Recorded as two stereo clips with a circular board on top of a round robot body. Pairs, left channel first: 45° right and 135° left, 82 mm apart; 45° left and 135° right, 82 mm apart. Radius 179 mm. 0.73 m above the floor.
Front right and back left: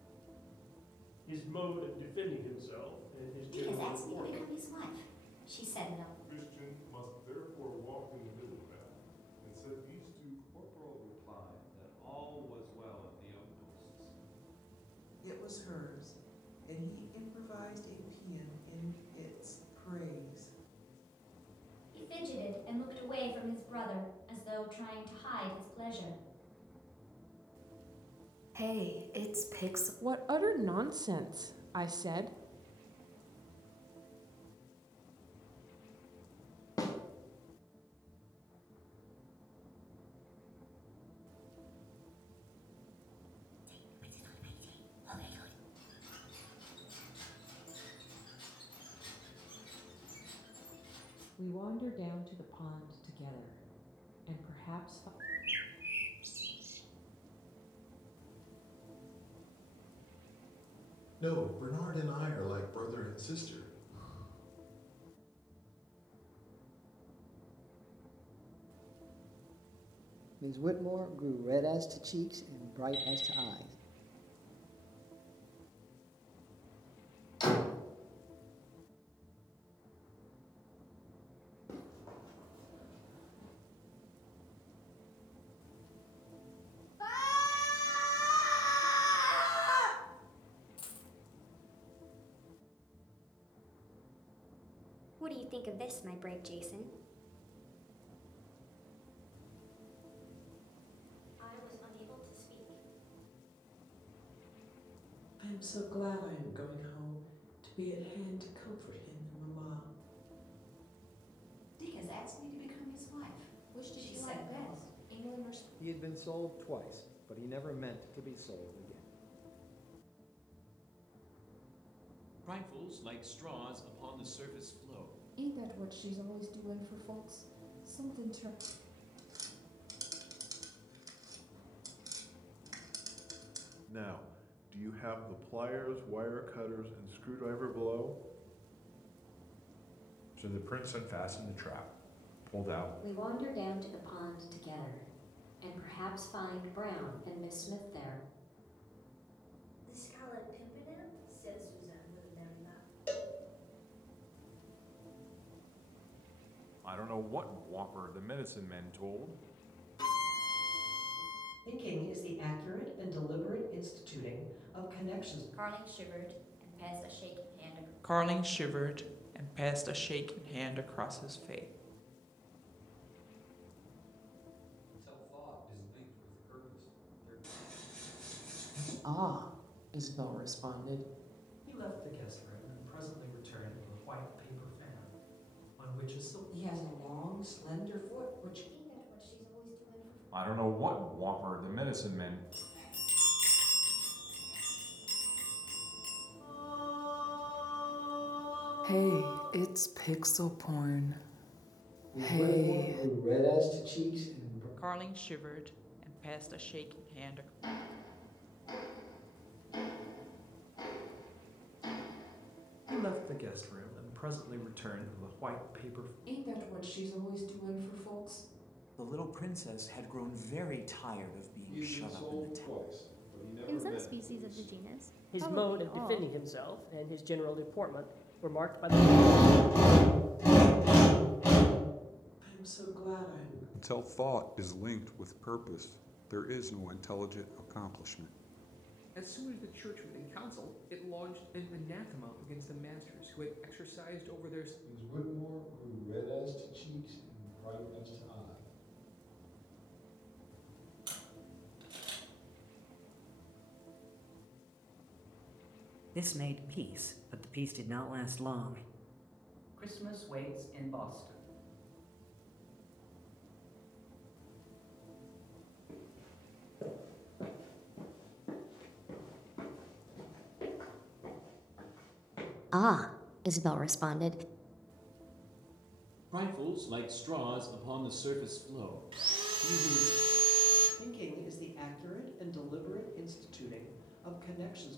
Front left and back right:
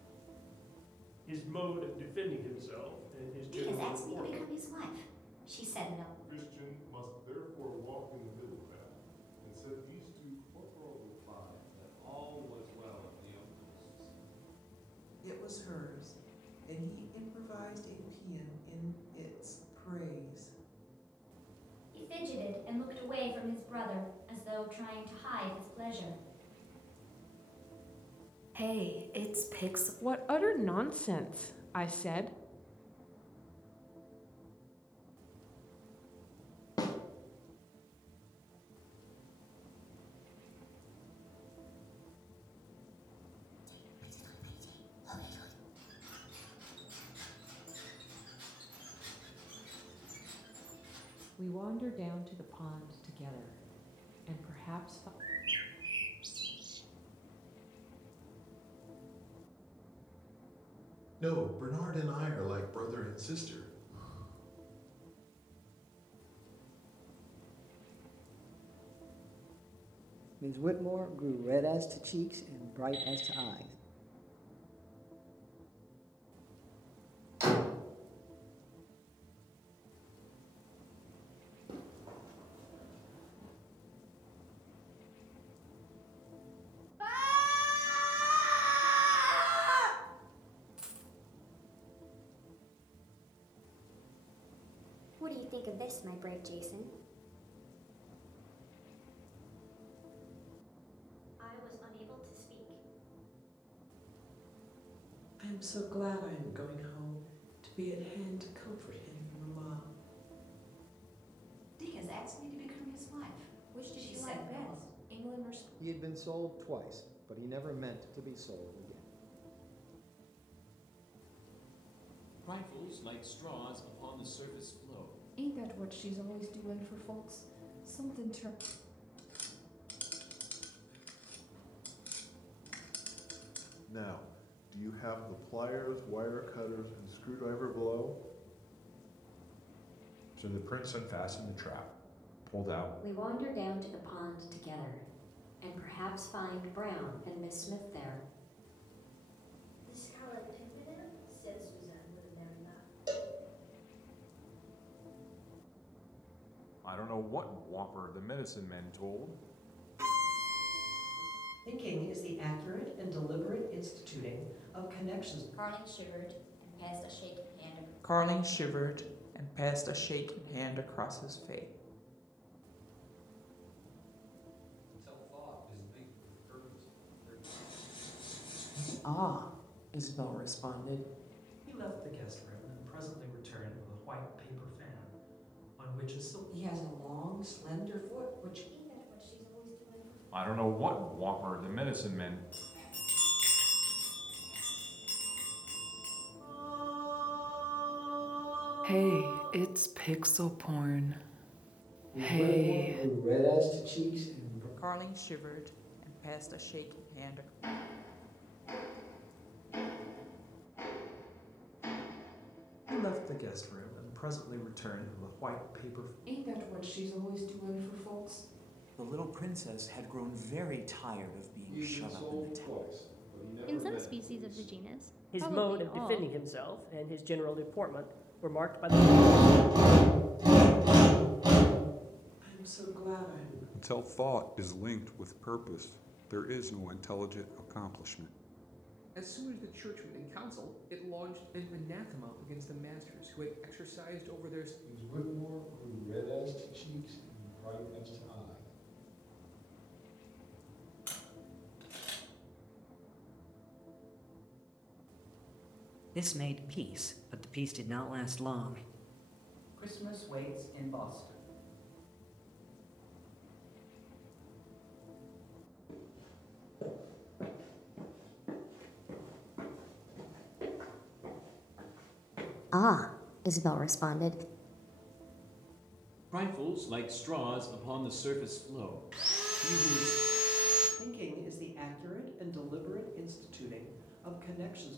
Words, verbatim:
his mode of defending himself and his general Because that's the become his wife. She said no. Christian must therefore walk in the middle of that, and said these two corporal replied that all was well in the old hosts. It was hers, and he improvised a paean in its praise. He fidgeted and looked away from his brother, as though trying to hide his pleasure. Hey, it's Pix. What utter nonsense, I said. We wandered down to the pond together, and perhaps... No, Bernard and I are like brother and sister. Miz Whitmore grew red as to cheeks and bright as to eyes. What do you think of this, my brave Jason? I was unable to speak. I am so glad I am going home, to be at hand to comfort him, Mamma. Dick has asked me to become his wife. Which did she you like best, England or Spain? He had been sold twice, but he never meant to be sold again. Trifles like straws upon the surface flow. Ain't that what she's always doing for folks? Something to... Now, do you have the pliers, wire cutters, and screwdriver below? So the prince unfastened the trap, pulled out. We wandered down to the pond together, and perhaps find Brown and Miss Smith there. The Scarlet Pimpernel, said Suzanne with a merry laugh. I don't know what whopper the medicine men told. Thinking is the accurate and deliberate instituting of connections. Carling shivered and passed a shaking hand. Carling shivered and passed a shaking hand across his face. Until thought is linked with purpose. Ah, Isabel responded. He left the guest room and presently returned with a white paper fan, on which a silk... He has a long, slender foot, which... I don't know what whopper the medicine men... Hey, it's pixel porn. Hey. Red as to cheeks and... Carling shivered and passed a shaking hand. He left the guest room and presently returned with a white paper... Ain't that what she's always doing for folks? The little princess had grown very tired of being shut up in the tower. In some species of the genus, his mode of defending all. himself and his general deportment were marked by the... I am so glad I am... Until thought is linked with purpose, there is no intelligent accomplishment. As soon as the church was in council, it launched an anathema against the masters who had exercised over their... Miz Whitmore grew red as to cheeks and bright as to eyes. This made peace, but the peace did not last long. Christmas waits in Boston. Ah, Isabel responded. Trifles like straws upon the surface flow. Thinking is the accurate and deliberate instituting of connections.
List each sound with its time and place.
1.3 s a man speaking: 45° right, 2.5 m
3.5 s a woman speaking: 55° right, 2.5 m
6.2 s a man speaking: 95° right, 3.5 m
10.5 s a man speaking: 115° right, 1.5 m
15.2 s a woman speaking: straight ahead, 1.8 m
21.9 s a woman speaking: 65° right, 3.5 m
28.6 s a woman speaking: 170° left, 1.2 m
30.0 s a woman speaking: 120° left, 0.6 m
36.8 s a snare drum: straight ahead, 0.9 m
43.7 s whispering: 75° left, 1.0 m
45.8 s a squeak: 65° right, 4.5 m
51.4 s a woman speaking: 40° right, 0.8 m
55.2 s a bird: 165° right, 0.7 m
61.2 s a man speaking: 55° right, 2 m
63.9 s breathing: 95° right, 3.5 m
70.4 s a man speaking: 170° left, 0.6 m
72.9 s an alarm clock: 55° right, 3.5 m
77.4 s a door slam: 75° right, 2.5 m
81.7 s running footsteps: 105° right, 1.4 m; by 83.5 s 20° right, 1.5 m
87.0 s a shout: 75° right, 1.0 m
90.8 s a dropped coin: 55° right, 0.7 m
95.2 s a woman speaking: 145° right, 1.1 m
101.4 s a woman speaking: 60° right, 3 m
105.4 s a woman speaking: 50° right, 1.7 m
111.8 s a woman speaking: 55° right, 3.5 m
113.7 s a woman speaking: 75° right, 2.0 m
115.8 s a man speaking: 100° right, 0.6 m
122.5 s a man speaking: 55° left, 1.3 m
125.4 s a woman speaking: 120° left, 1.0 m
128.6 s tapping: 110° left, 1.4 m
133.9 s a man speaking: 75° left, 1.0 m
140.4 s a man speaking: 10° left, 1.1 m
143.0 s a woman speaking: 10° right, 2.5 m
149.8 s a woman speaking: 10° left, 2.5 m
153.1 s a cowbell: 115° right, 1.5 m
156.8 s a man speaking: 80° left, 0.7 m
160.0 s a violin: 80° right, 0.9 m
161.7 s a man speaking: 45° right, 3.5 m
165.5 s a woman speaking: 65° left, 1.9 m
168.0 s a woman speaking: 45° left, 1.0 m
174.9 s a man speaking: 55° right, 4 m
177.4 s scissors: 35° left, 1.7 m
179.0 s a woman speaking: 100° left, 1.1 m
181.7 s a man speaking: 35° right, 3.5 m
186.5 s a woman speaking: 55° right, 4 m
188.7 s a woman speaking: 55° right, 4 m
190.3 s a man speaking: 155° left, 1.3 m
192.5 s a chime: 25° right, 3 m
196.4 s singing: 80° right, 3.5 m
198.8 s a woman speaking: 65° right, 0.5 m
202.1 s a man speaking: 75° right, 4 m
204.8 s a woman speaking: 25° left, 0.7 m
207.6 s ticking: 15° right, 1.4 m
212.9 s a man speaking: 75° left, 1.1 m
216.3 s a woman speaking: 60° right, 3 m
219.0 s a man speaking: 90° right, 0.9 m
221.7 s a man speaking: 85° right, 1.7 m
223.7 s a woman speaking: 155° left, 0.5 m
225.3 s a man speaking: 10° right, 0.7 m
228.9 s a drill: 100° right, 2.5 m
232.4 s a woman speaking: 70° right, 3 m
233.7 s a man speaking: 5° right, 0.5 m
239.2 s a man speaking: 95° right, 0.9 m
244.8 s a man speaking: 45° right, 4 m
251.1 s a camera shutter: 115° left, 0.7 m
256.1 s a man speaking: 150° left, 0.8 m
259.8 s a man speaking: 30° left, 2.5 m
265.9 s footsteps: 65° left, 1.4 m; by 272.5 s 85° right, 4.5 m
272.7 s a woman speaking: 55° left, 0.6 m
276.3 s a man speaking: 145° left, 0.8 m
279.1 s sawing: 145° left, 0.7 m
281.0 s a man speaking: 70° right, 2 m